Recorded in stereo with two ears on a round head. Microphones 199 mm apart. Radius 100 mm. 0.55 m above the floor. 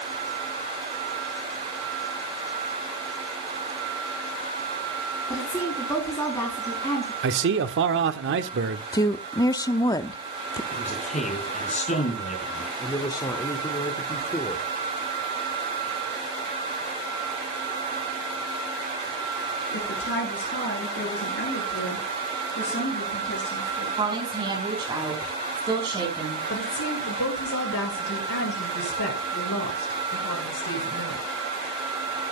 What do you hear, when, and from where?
5.3 s a woman speaking: 15° left (ahead or behind), 6 m
7.2 s a man speaking: 55° right (ahead or behind), 1.0 m
8.9 s a woman speaking: 15° left (ahead or behind), 0.6 m
10.7 s a man speaking: 35° left (ahead or behind), 5 m
12.8 s a man speaking: 20° left (ahead or behind), 1.4 m
19.7 s a woman speaking: 50° left (ahead or behind), 8 m
24.0 s a woman speaking: 20° right (ahead or behind), 5.5 m
26.5 s a woman speaking: 65° left (ahead or behind), 3 m